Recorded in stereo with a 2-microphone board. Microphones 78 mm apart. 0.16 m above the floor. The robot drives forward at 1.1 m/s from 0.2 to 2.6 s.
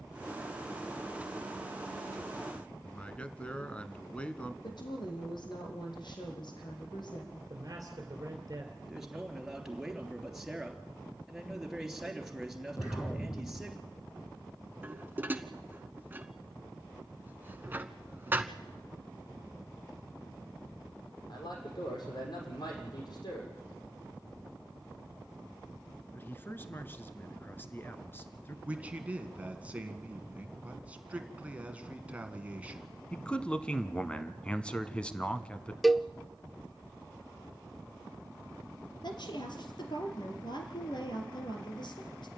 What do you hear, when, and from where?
2.8 s a man speaking: 15° left (ahead or behind), 1.2 m
4.6 s a woman speaking: 65° left (ahead or behind), 5.5 m
7.5 s a man speaking: 40° right (ahead or behind), 2.5 m
8.8 s a man speaking: 5° right (ahead or behind), 3 m
12.8 s an explosion: 40° left (ahead or behind), 3.5 m
14.8 s dishes clattering: 25° right (ahead or behind), 1.0 m
21.3 s a man speaking: 65° left (ahead or behind), 7.5 m
26.1 s a man speaking: 25° left (ahead or behind), 1.6 m
28.6 s a man speaking: 20° right (ahead or behind), 1.6 m
33.1 s a man speaking: 15° left (ahead or behind), 1.0 m
35.8 s a cowbell: centre (ahead or behind), 0.5 m
39.0 s a woman speaking: 70° left (ahead or behind), 3 m